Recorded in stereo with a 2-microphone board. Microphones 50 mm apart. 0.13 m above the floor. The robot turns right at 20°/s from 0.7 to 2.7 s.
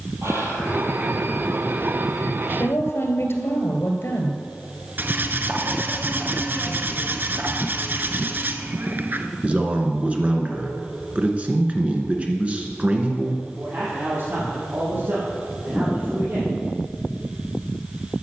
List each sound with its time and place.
0.2 s whispering: 60° right (ahead or behind), 3.5 m; by 0.8 s 55° right (ahead or behind), 3.5 m
2.5 s a woman speaking: 55° left (ahead or behind), 2 m
5.0 s cutlery clinking: 40° right (ahead or behind), 0.9 m
9.4 s a man speaking: 25° right (ahead or behind), 1.8 m
13.5 s a man speaking: 45° right (ahead or behind), 3.5 m